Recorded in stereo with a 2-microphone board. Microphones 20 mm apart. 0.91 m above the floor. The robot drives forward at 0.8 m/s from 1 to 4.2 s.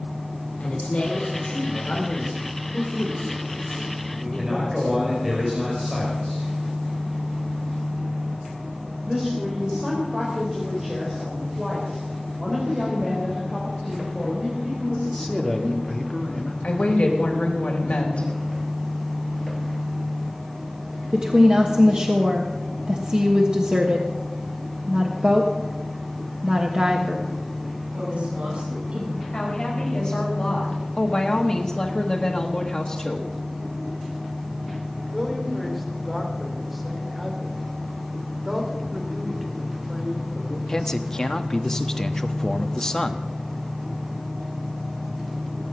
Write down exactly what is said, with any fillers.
And it's never easy for others who feel sick. We cannot go on if there is not silence. This morning, son buckled to her chest on the flight. One of the young men had a cup of tea for me, even with the sit-on paper. And I waited, wondering what it meant. Between us and the shore, the sea was deserted. Not a boat, not a diver. How happy is our lot? Oh, by all means, let her live at Elmwood House, too. William Griggs, the doctor of the Saint Advent, felt it the duty to proclaim the book. Hence, it cannot be the substantial form of the sun.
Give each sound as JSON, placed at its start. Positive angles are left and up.
{"t": 0.6, "sound": "a man speaking", "side_deg": 80, "distance_m": 3.0}
{"t": 4.2, "sound": "a man speaking", "side_deg": -10, "distance_m": 4.0}
{"t": 9.1, "sound": "a woman speaking", "side_deg": -10, "distance_m": 4.0}
{"t": 15.1, "sound": "a man speaking", "side_deg": 10, "distance_m": 2.0}
{"t": 16.6, "sound": "a woman speaking", "side_deg": 75, "distance_m": 4.0}
{"t": 21.1, "sound": "a woman speaking", "side_deg": -50, "distance_m": 1.2}
{"t": 27.9, "sound": "a woman speaking", "side_deg": -75, "distance_m": 7.5}
{"t": 29.3, "sound": "a woman speaking", "side_deg": 40, "distance_m": 5.0}
{"t": 31.0, "sound": "a woman speaking", "side_deg": 30, "distance_m": 1.2}
{"t": 35.0, "sound": "a man speaking", "side_deg": 0, "distance_m": 3.0}
{"t": 40.7, "sound": "a man speaking", "side_deg": 30, "distance_m": 1.0}